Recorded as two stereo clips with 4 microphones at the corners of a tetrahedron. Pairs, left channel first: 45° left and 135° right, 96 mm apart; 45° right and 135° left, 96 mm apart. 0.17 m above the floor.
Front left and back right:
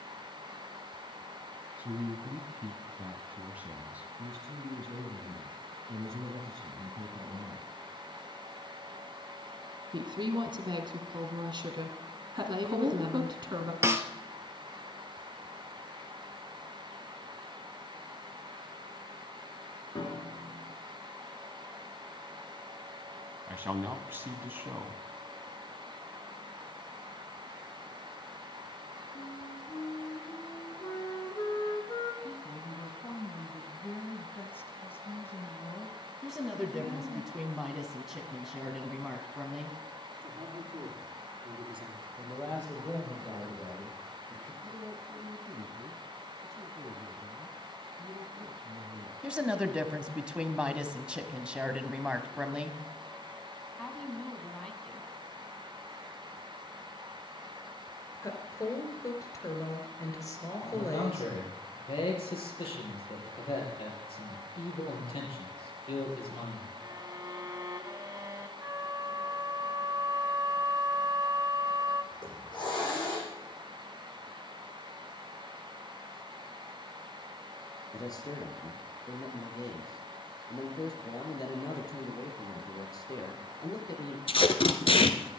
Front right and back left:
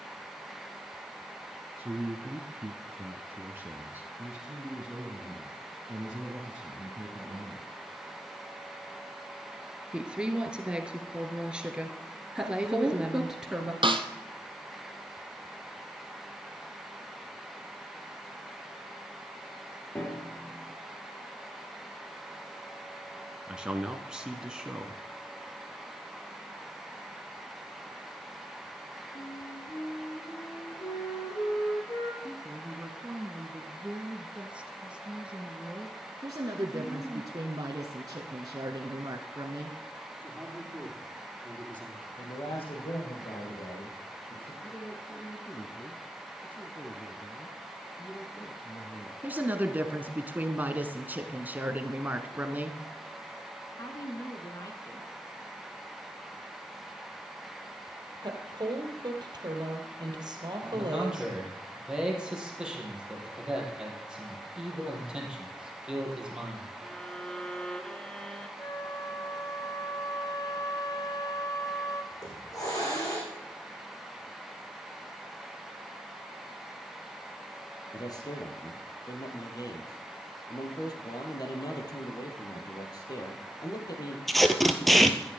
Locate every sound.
1.8 s a man speaking: 175° left, 1.1 m
4.2 s a man speaking: 175° right, 3 m
9.9 s a woman speaking: 145° right, 1.9 m
12.3 s a woman speaking: 140° right, 2 m
13.8 s a snare drum: 165° left, 1.2 m
19.9 s a piano: 25° left, 1.8 m
23.5 s a man speaking: 155° right, 1.2 m
29.1 s a flute: 5° left, 2.5 m
32.2 s a woman speaking: 75° left, 1.3 m
36.2 s a woman speaking: 140° left, 1.4 m
40.2 s a man speaking: 150° right, 3.5 m
42.2 s a man speaking: 25° right, 5.5 m
44.6 s a man speaking: 105° right, 1.9 m
49.2 s a woman speaking: 165° left, 1.2 m
53.8 s a woman speaking: 30° right, 1.7 m
58.2 s a woman speaking: 95° left, 3 m
60.6 s a man speaking: 55° left, 5 m
66.8 s a violin: 115° right, 1.2 m
68.6 s a flute: 90° right, 1.0 m
72.1 s a hiss: 5° left, 9.5 m
77.9 s a man speaking: straight ahead, 3.5 m
84.3 s tape being pulled: 45° left, 1.3 m